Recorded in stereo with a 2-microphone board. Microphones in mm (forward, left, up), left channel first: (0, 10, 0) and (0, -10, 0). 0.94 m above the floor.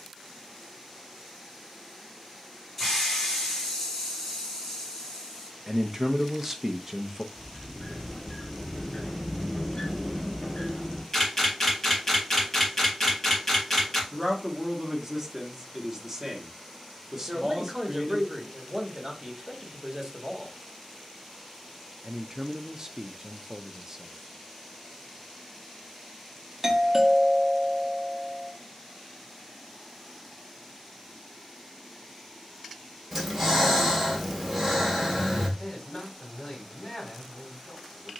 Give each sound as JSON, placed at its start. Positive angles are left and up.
{"t": 2.8, "sound": "a hiss", "side_deg": 20, "distance_m": 2.0}
{"t": 5.7, "sound": "a man speaking", "side_deg": -20, "distance_m": 0.7}
{"t": 7.3, "sound": "a sliding door", "side_deg": 50, "distance_m": 1.9}
{"t": 11.1, "sound": "a camera shutter", "side_deg": 20, "distance_m": 1.9}
{"t": 14.1, "sound": "a man speaking", "side_deg": -10, "distance_m": 1.2}
{"t": 17.3, "sound": "a man speaking", "side_deg": -25, "distance_m": 1.3}
{"t": 22.0, "sound": "a man speaking", "side_deg": -30, "distance_m": 0.5}
{"t": 26.6, "sound": "a doorbell", "side_deg": -20, "distance_m": 1.1}
{"t": 33.1, "sound": "breathing", "side_deg": 0, "distance_m": 1.8}
{"t": 35.6, "sound": "a man speaking", "side_deg": 45, "distance_m": 2.5}